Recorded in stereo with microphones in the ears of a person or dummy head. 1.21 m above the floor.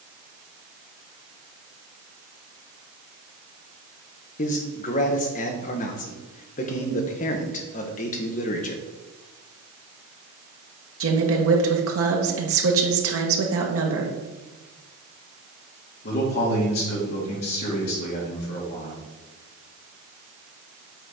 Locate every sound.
4.4 s a man speaking: 40° left (ahead or behind), 0.9 m
11.0 s a woman speaking: 70° right (ahead or behind), 1.5 m
16.0 s a man speaking: 50° left (ahead or behind), 2.5 m